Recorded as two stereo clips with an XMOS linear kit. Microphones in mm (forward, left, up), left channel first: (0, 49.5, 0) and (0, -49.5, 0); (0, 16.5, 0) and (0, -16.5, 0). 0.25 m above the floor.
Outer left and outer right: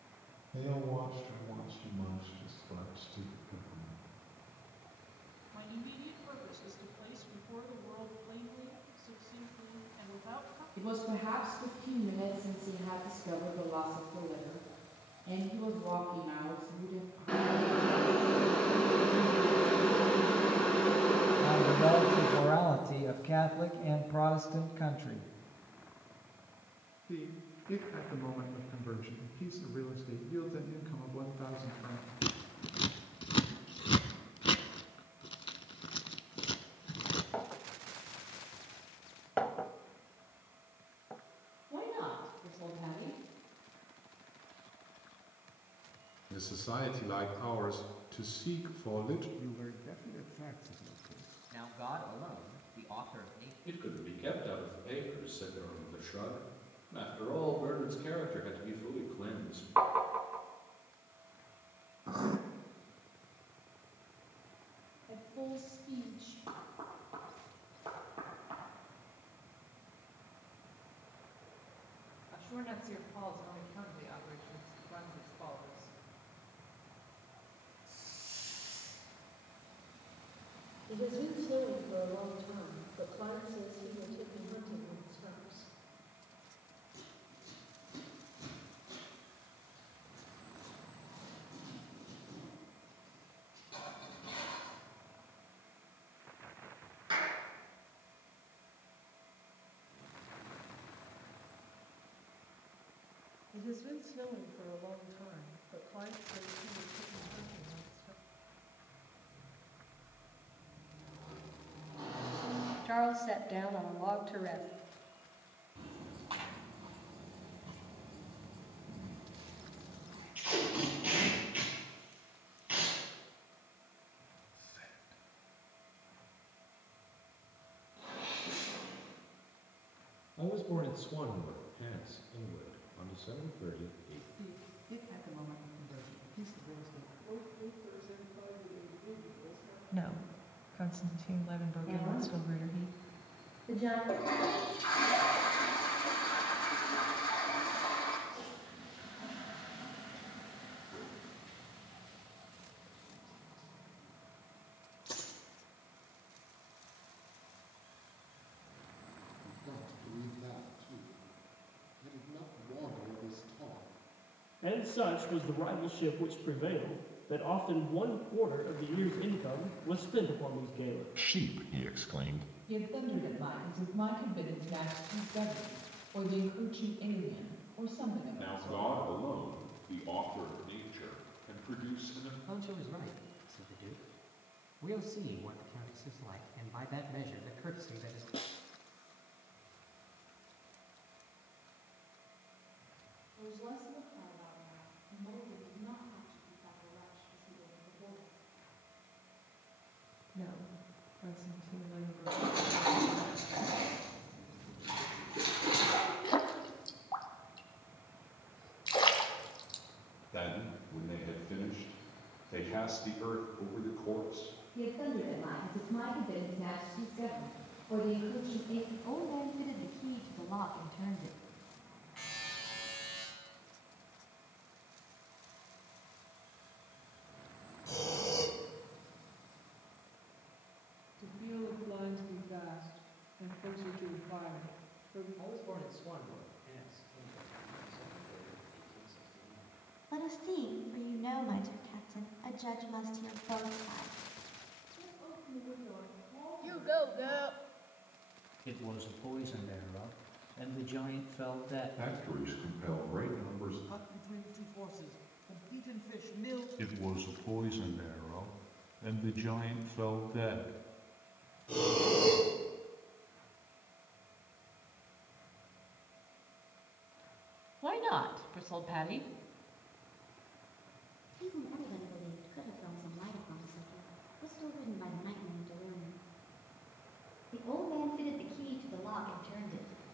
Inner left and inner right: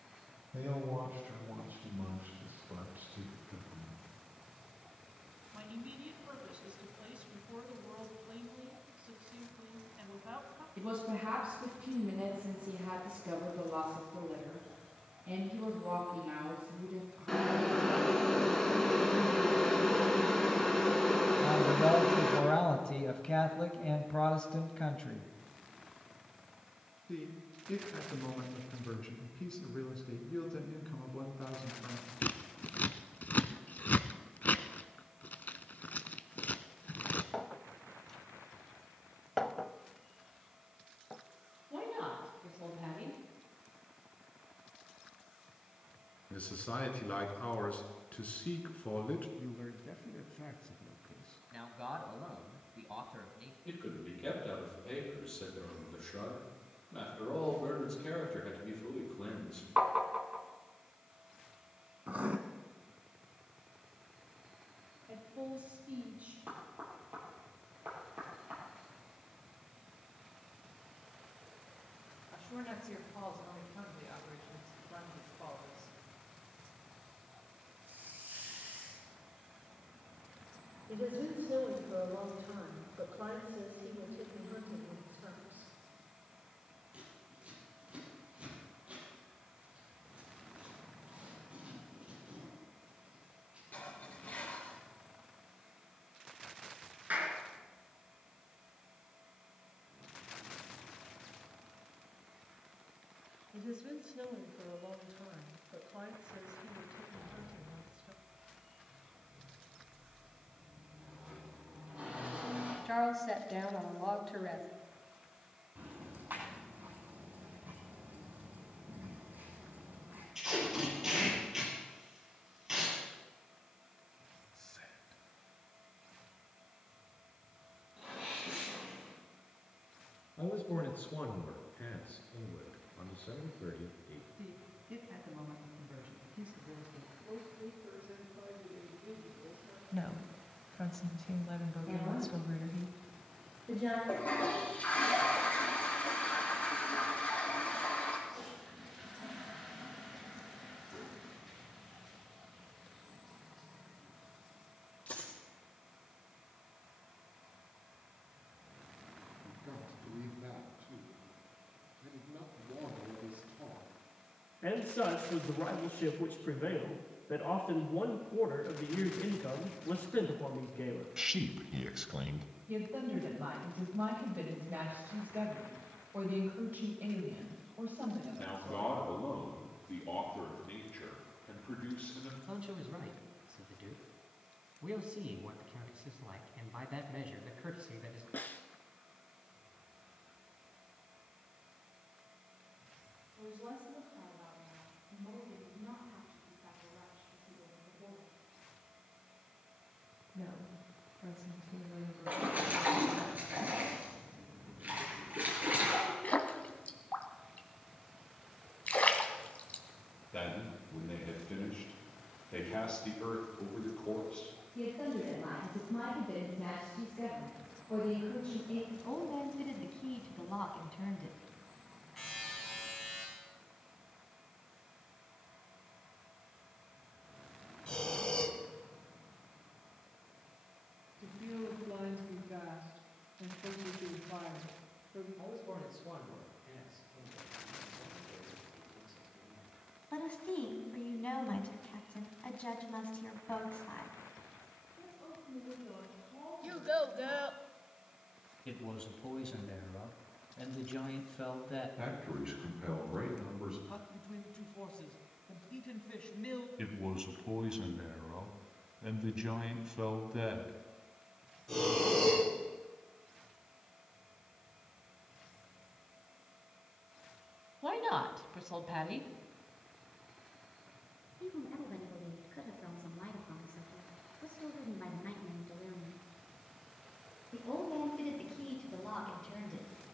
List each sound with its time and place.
0.5 s a man speaking: 80° right, 7 m; by 4.0 s 85° right, 9 m
5.5 s a woman speaking: 40° right (ahead or behind), 2.0 m
10.8 s a woman speaking: 60° right (ahead or behind), 3 m
17.3 s boiling: 15° left (ahead or behind), 3 m
21.4 s a man speaking: 30° left (ahead or behind), 1.0 m
27.1 s a man speaking: 25° left (ahead or behind), 3 m
32.2 s scissors: 65° left (ahead or behind), 0.5 m
37.3 s a clink: 15° left (ahead or behind), 0.5 m
41.7 s a woman speaking: 35° right (ahead or behind), 6.5 m
46.3 s a man speaking: 50° left (ahead or behind), 2.5 m
49.4 s a man speaking: 30° left (ahead or behind), 1.6 m
51.5 s a man speaking: 20° right (ahead or behind), 1.3 m
53.6 s a man speaking: 15° left (ahead or behind), 8 m
59.8 s tapping: 20° right (ahead or behind), 1.4 m
62.1 s writing: 55° right (ahead or behind), 1.2 m
65.1 s a woman speaking: 55° right (ahead or behind), 6 m
66.5 s knocking: 65° right (ahead or behind), 6 m
72.3 s a woman speaking: 20° left (ahead or behind), 5 m
77.9 s a hiss: 85° right, 4.5 m
80.9 s a woman speaking: 80° right, 9.5 m
86.9 s scissors: 40° right (ahead or behind), 8 m
93.7 s dishes clattering: 60° left (ahead or behind), 3 m
97.1 s a clap: 55° right (ahead or behind), 3 m
103.5 s a woman speaking: 30° right (ahead or behind), 1.5 m
107.1 s a sliding door: 40° right (ahead or behind), 7.5 m
112.8 s a woman speaking: centre (ahead or behind), 1.8 m
115.8 s ticking: 80° right, 8.5 m
120.3 s tape being pulled: 15° right (ahead or behind), 6.5 m
124.5 s whispering: 15° left (ahead or behind), 1.5 m
128.0 s a sneeze: 20° right (ahead or behind), 9 m
130.4 s a man speaking: 70° left (ahead or behind), 3 m
134.4 s a man speaking: 50° right (ahead or behind), 2 m
137.2 s a woman speaking: 65° right (ahead or behind), 7 m
139.9 s a woman speaking: 10° left (ahead or behind), 1.4 m
141.9 s a woman speaking: 5° right (ahead or behind), 4 m
144.1 s a toilet flushing: 55° left (ahead or behind), 5 m
148.3 s a toilet flushing: centre (ahead or behind), 6.5 m
155.1 s a dropped coin: 55° left (ahead or behind), 4 m
159.4 s a man speaking: 60° right (ahead or behind), 3.5 m
164.6 s a man speaking: 70° left (ahead or behind), 3.5 m
171.2 s a man speaking: 15° right (ahead or behind), 0.9 m
172.7 s a woman speaking: 80° right, 8.5 m
178.4 s a man speaking: 65° left (ahead or behind), 5 m
182.5 s a man speaking: 40° right (ahead or behind), 2 m
188.3 s a snare drum: 75° left (ahead or behind), 0.8 m
193.4 s a woman speaking: 45° right (ahead or behind), 8.5 m
200.3 s a woman speaking: 5° right (ahead or behind), 8.5 m
202.3 s a splash: 60° right (ahead or behind), 5 m
206.2 s a splash: 55° left (ahead or behind), 1.3 m
210.3 s a man speaking: 35° left (ahead or behind), 5.5 m
214.8 s a woman speaking: 30° left (ahead or behind), 9 m
218.9 s a woman speaking: 35° left (ahead or behind), 1.7 m
222.2 s a buzzer: 10° left (ahead or behind), 8 m
227.9 s breathing: 35° left (ahead or behind), 1.3 m
231.2 s a woman speaking: 70° right (ahead or behind), 4 m
235.4 s a man speaking: 5° right (ahead or behind), 6.5 m
240.1 s a woman speaking: 45° left (ahead or behind), 2 m
245.0 s a woman speaking: 15° left (ahead or behind), 7 m
246.6 s a child speaking: 30° right (ahead or behind), 0.7 m
248.7 s a man speaking: 25° left (ahead or behind), 1.4 m
252.0 s a man speaking: 20° right (ahead or behind), 5.5 m
253.9 s a man speaking: 35° left (ahead or behind), 1.7 m
256.8 s a man speaking: 20° right (ahead or behind), 1.8 m
261.7 s breathing: 15° left (ahead or behind), 9.5 m
267.8 s a woman speaking: 10° right (ahead or behind), 1.2 m
271.4 s a woman speaking: 55° left (ahead or behind), 3 m
277.5 s a woman speaking: 20° left (ahead or behind), 5.5 m